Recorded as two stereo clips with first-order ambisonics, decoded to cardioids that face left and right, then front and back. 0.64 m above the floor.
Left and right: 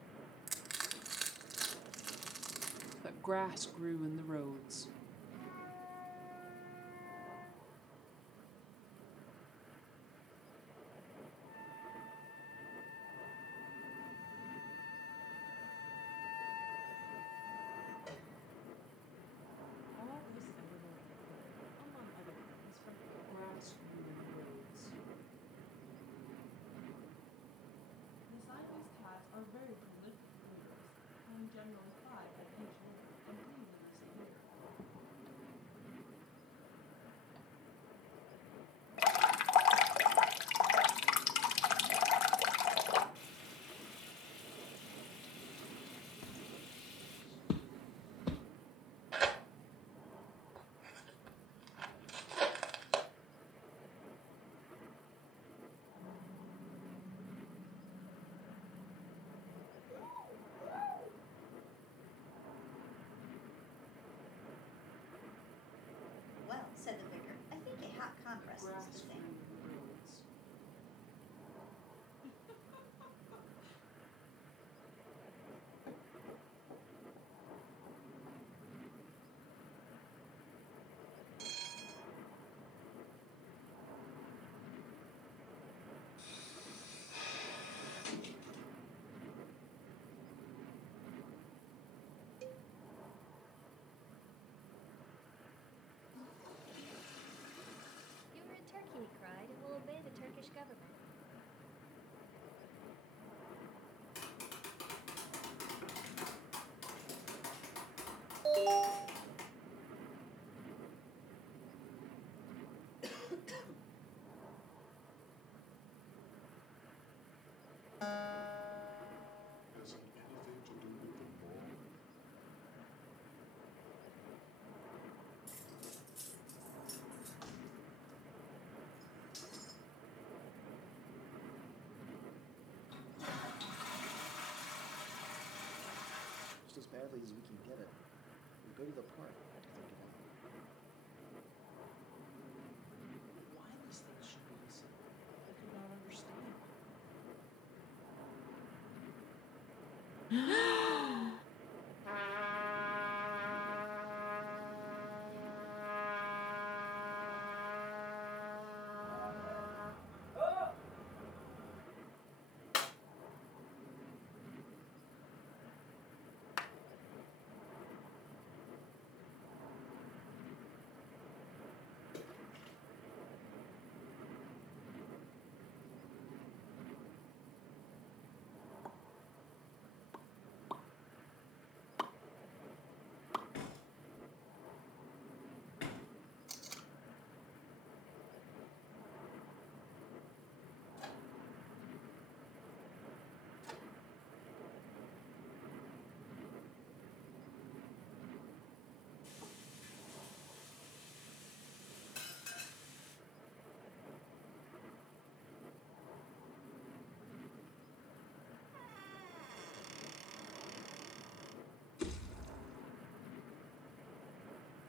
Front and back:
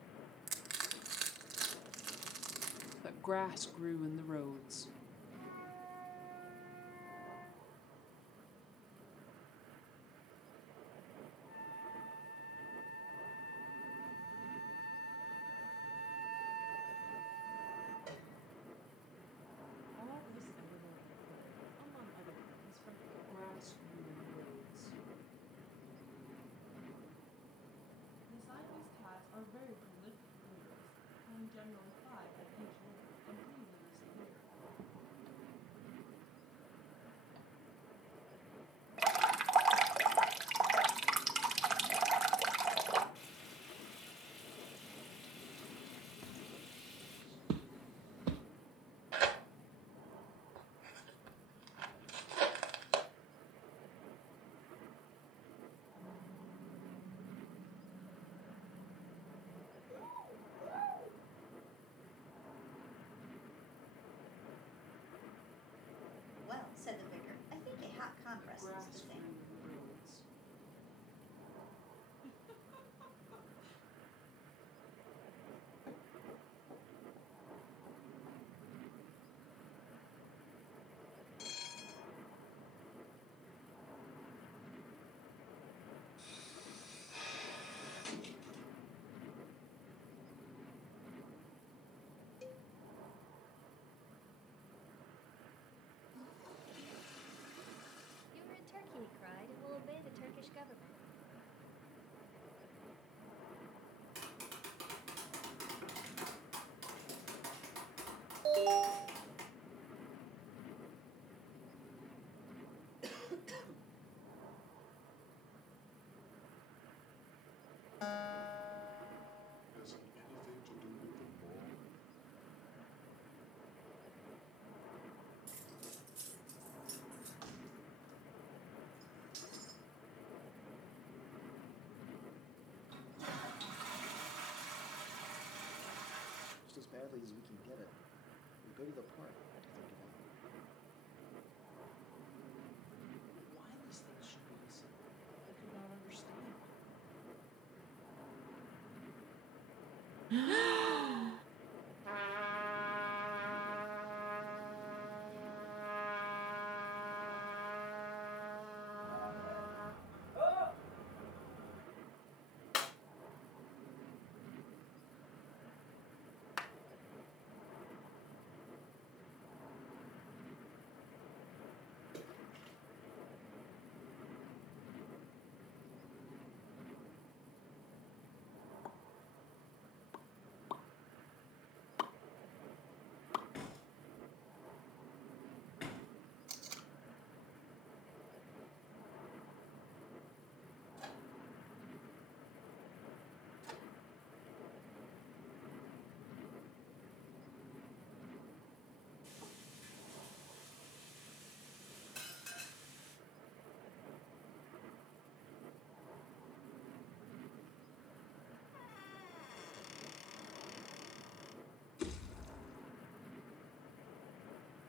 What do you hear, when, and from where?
0.5 s crushing: 170° right, 0.9 m
3.0 s a woman speaking: straight ahead, 0.5 m
5.3 s a flute: 140° left, 4.5 m
11.4 s a flute: 70° left, 3 m
18.1 s a piano: 155° left, 4 m
20.0 s a woman speaking: 135° left, 0.7 m
23.1 s a woman speaking: 75° left, 4.5 m
28.3 s a woman speaking: 75° left, 6 m
34.6 s a crack: 170° left, 0.6 m
39.0 s dripping: 110° left, 0.7 m
43.1 s frying: 90° left, 3.5 m
46.2 s footsteps: 95° left, 1.6 m; by 48.4 s 175° left, 1.5 m
49.1 s tearing paper: 165° right, 0.9 m
56.0 s typing on a keyboard: 165° left, 2.5 m
59.9 s a bird: 140° left, 6 m
66.5 s a woman speaking: 110° left, 3.5 m
68.4 s a woman speaking: 110° left, 6 m
72.2 s a giggle: 115° left, 3 m
75.5 s knocking: 105° left, 6.5 m
81.4 s a bell: 45° right, 0.8 m
86.2 s a pop: 80° left, 4.5 m
92.4 s a cowbell: 85° right, 0.5 m
96.1 s a toilet flushing: 80° left, 2.5 m
98.3 s a woman speaking: 135° right, 0.8 m
104.2 s tapping: 130° left, 3 m
108.5 s an alarm: 170° right, 1.0 m
113.0 s a cough: 140° left, 0.5 m
118.0 s a guitar: 45° left, 1.2 m
119.7 s a man speaking: 85° left, 1.6 m
125.5 s keys jangling: 160° left, 3.5 m
127.4 s keys jangling: 165° left, 0.8 m
132.9 s a toilet flushing: 140° left, 1.6 m
136.7 s a man speaking: 65° right, 0.7 m
143.3 s a man speaking: 70° left, 1.2 m
150.3 s a gasp: 130° left, 0.5 m
152.0 s a trumpet: 140° left, 2 m
159.0 s a shout: straight behind, 3 m
162.7 s breaking glass: 55° left, 1.6 m
166.6 s a clap: 80° left, 0.8 m
172.1 s a splash: 120° left, 4 m
178.8 s a pop: 10° left, 0.5 m
183.5 s a door slam: 70° left, 3 m
186.5 s tape being pulled: 175° left, 1.2 m
191.0 s a microwave: 115° left, 3 m
193.6 s a microwave: 175° left, 0.9 m
199.2 s frying: 120° left, 5.5 m
202.2 s dishes clattering: 105° left, 4 m
208.7 s a squeak: 45° right, 0.9 m
212.0 s a pop: 50° left, 1.6 m